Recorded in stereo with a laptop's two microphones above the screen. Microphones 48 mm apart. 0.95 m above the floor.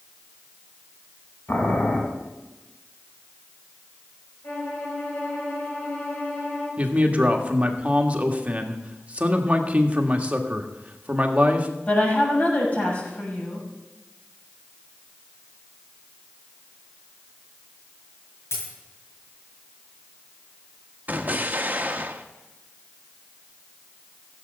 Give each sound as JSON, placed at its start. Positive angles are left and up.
{"t": 1.5, "sound": "boiling", "side_deg": 45, "distance_m": 3.5}
{"t": 4.4, "sound": "a violin", "side_deg": 45, "distance_m": 6.0}
{"t": 6.8, "sound": "a man speaking", "side_deg": -30, "distance_m": 1.9}
{"t": 11.9, "sound": "a woman speaking", "side_deg": 35, "distance_m": 6.5}
{"t": 18.5, "sound": "a dropped coin", "side_deg": 70, "distance_m": 6.0}
{"t": 21.1, "sound": "an explosion", "side_deg": -35, "distance_m": 1.2}